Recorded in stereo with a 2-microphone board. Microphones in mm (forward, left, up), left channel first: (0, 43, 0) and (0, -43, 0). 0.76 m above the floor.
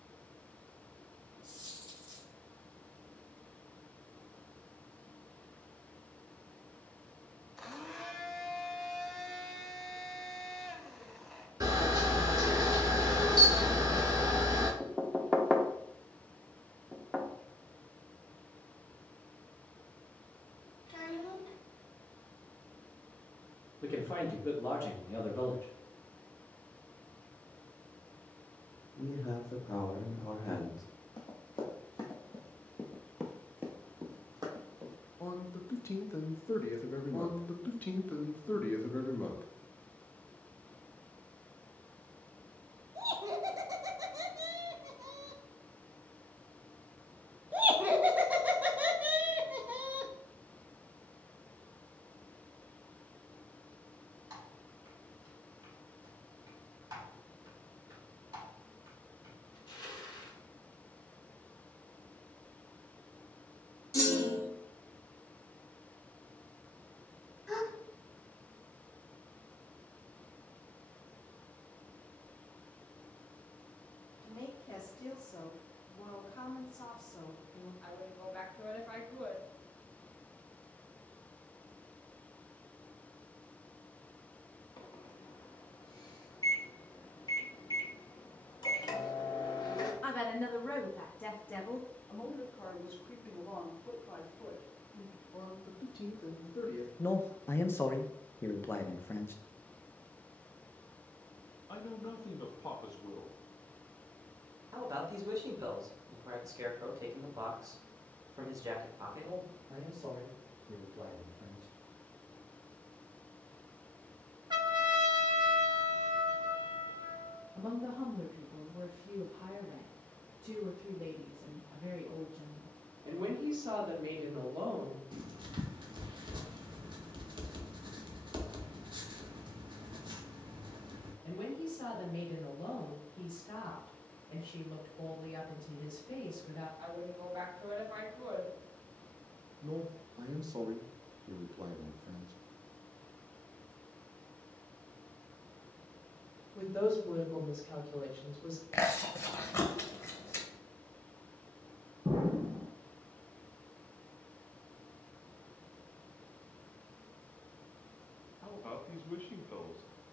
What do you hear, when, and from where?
1.4 s a dropped coin: 70° right (ahead or behind), 1.9 m
7.6 s a blender: centre (ahead or behind), 0.5 m
11.6 s a camera shutter: 50° right (ahead or behind), 2 m
14.8 s knocking: 10° right (ahead or behind), 0.6 m
20.9 s a child speaking: 75° left (ahead or behind), 1.5 m
23.8 s a man speaking: 30° left (ahead or behind), 1.2 m
29.0 s a man speaking: 45° left (ahead or behind), 1.0 m
31.2 s running footsteps: 65° left (ahead or behind), 1.6 m; by 34.9 s 60° right (ahead or behind), 1.4 m
35.2 s a man speaking: 35° left (ahead or behind), 0.6 m
37.1 s a man speaking: 20° left (ahead or behind), 0.7 m
43.0 s laughter: 45° right (ahead or behind), 0.6 m
47.5 s laughter: 20° right (ahead or behind), 0.6 m
54.3 s typing on a keyboard: 50° right (ahead or behind), 2.5 m
59.5 s crushing: 60° left (ahead or behind), 1.3 m
63.9 s a clunk: 40° left (ahead or behind), 1.1 m
67.5 s a gasp: centre (ahead or behind), 0.8 m
74.2 s a woman speaking: 65° left (ahead or behind), 1.6 m
77.8 s a woman speaking: 10° left (ahead or behind), 1.3 m
84.8 s a microwave: 60° left (ahead or behind), 0.8 m
90.0 s a woman speaking: 20° left (ahead or behind), 0.8 m
92.1 s a woman speaking: 30° left (ahead or behind), 1.3 m
95.3 s a man speaking: 55° left (ahead or behind), 1.4 m
97.0 s a man speaking: 30° left (ahead or behind), 0.5 m
101.7 s a man speaking: 50° left (ahead or behind), 0.6 m
104.7 s a man speaking: 45° right (ahead or behind), 1.0 m
109.2 s a man speaking: 50° right (ahead or behind), 1.4 m
114.5 s a trumpet: 65° right (ahead or behind), 0.7 m
117.5 s a woman speaking: 25° right (ahead or behind), 1.0 m
123.0 s a woman speaking: 70° right (ahead or behind), 1.2 m
125.1 s writing: 75° right (ahead or behind), 0.7 m
131.2 s a woman speaking: 75° left (ahead or behind), 1.8 m
136.8 s a woman speaking: 70° right (ahead or behind), 2 m
139.6 s a man speaking: 50° right (ahead or behind), 0.6 m
146.6 s a woman speaking: 25° left (ahead or behind), 1.4 m
148.7 s chewing: 30° left (ahead or behind), 0.6 m
152.1 s an explosion: 70° right (ahead or behind), 1.8 m
158.4 s a man speaking: 20° left (ahead or behind), 0.6 m